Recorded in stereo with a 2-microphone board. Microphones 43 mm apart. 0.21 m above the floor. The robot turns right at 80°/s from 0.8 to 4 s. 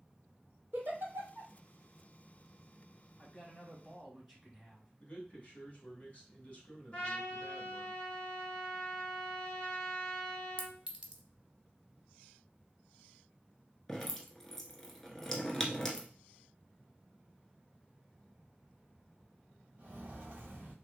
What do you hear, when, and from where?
0.7 s a giggle: 50° right (ahead or behind), 1.2 m; by 1.5 s 70° right (ahead or behind), 1.2 m
3.2 s a man speaking: 25° left (ahead or behind), 1.4 m; by 4.9 s centre (ahead or behind), 1.4 m
5.0 s a man speaking: 30° left (ahead or behind), 1.6 m
6.9 s a trumpet: 25° left (ahead or behind), 1.2 m
10.6 s a clink: 30° right (ahead or behind), 0.6 m
13.9 s dripping: 10° left (ahead or behind), 0.9 m
19.8 s footsteps: 35° right (ahead or behind), 1.9 m